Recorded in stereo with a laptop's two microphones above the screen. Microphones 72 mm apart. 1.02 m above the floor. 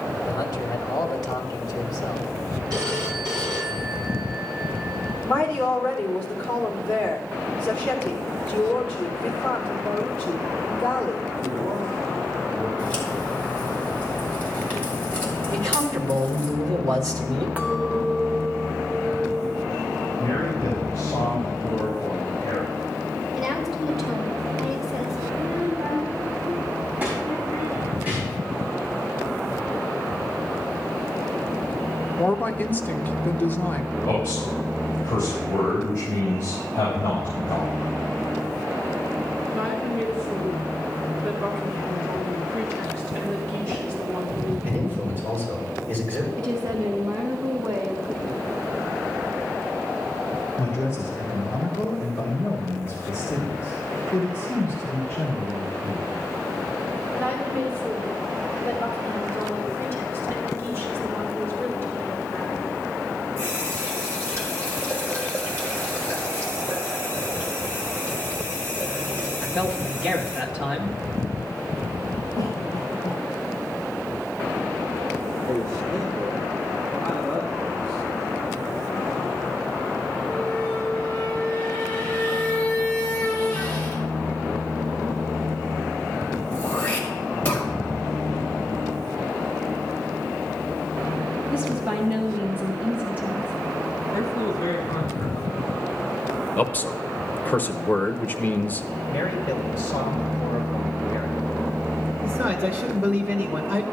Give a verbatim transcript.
Hunter had all the talking to himself. Mighty already was the column there. Sacchetti, Giorgi, Vifanti, Barucci, Galli. Be comfortable it was to me. Nearing the psalm of Oracle and Eric. Announced in the tone, and it says, more by instinct than design. Oops. Cursed word, which means have not known. Neither made a fool, but Buckingham is only a pretext, and that Guiche is the one who needs. An influence also is exerted. It is an admirable way of putting it. My dress is economical and by no means fastidious, but it seems to be generally good. Neither made a fool, but Buckingham is only a pretext, and that Guiche is the one who is really. I fell from the garret that time. This was by no means an easy task. Everything was very confident. Oops. Cursed word, which means Mary Pilling, Psalm of Oracle and Eric. Besides, I shouldn't believe anyone. I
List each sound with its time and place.
0.3 s a man speaking: 55° left (ahead or behind), 1.4 m
2.7 s a phone ringing: 65° right (ahead or behind), 2.0 m
5.2 s a woman speaking: 25° left (ahead or behind), 3 m
11.3 s a man speaking: 25° right (ahead or behind), 4.5 m
12.8 s a crack: 25° left (ahead or behind), 2.5 m
15.5 s a man speaking: 55° right (ahead or behind), 1.8 m
17.6 s a clink: 15° right (ahead or behind), 0.9 m
20.2 s a man speaking: 40° left (ahead or behind), 6 m
23.4 s a woman speaking: centre (ahead or behind), 3.5 m
25.3 s a child speaking: 25° right (ahead or behind), 3.5 m
32.2 s a woman speaking: 25° left (ahead or behind), 0.7 m
34.0 s a man speaking: 40° left (ahead or behind), 6.5 m
39.5 s a woman speaking: 40° right (ahead or behind), 2 m
44.6 s a man speaking: 30° right (ahead or behind), 4.5 m
46.4 s a woman speaking: 60° right (ahead or behind), 1.9 m
50.6 s a man speaking: 40° left (ahead or behind), 2 m
57.1 s a woman speaking: 35° right (ahead or behind), 3.5 m
63.4 s a running tap: 45° right (ahead or behind), 2.0 m
69.4 s a man speaking: 15° right (ahead or behind), 1.6 m
72.4 s a cough: 50° left (ahead or behind), 6 m
75.5 s a man speaking: 15° left (ahead or behind), 2 m
80.3 s a squeak: 20° left (ahead or behind), 3 m
86.5 s throat clearing: 25° left (ahead or behind), 1.8 m
91.5 s a woman speaking: 20° right (ahead or behind), 1.1 m
94.1 s a man speaking: 60° left (ahead or behind), 3.5 m
96.6 s a man speaking: 25° left (ahead or behind), 0.7 m
99.1 s a man speaking: 40° left (ahead or behind), 3 m
102.2 s a man speaking: 30° right (ahead or behind), 1.0 m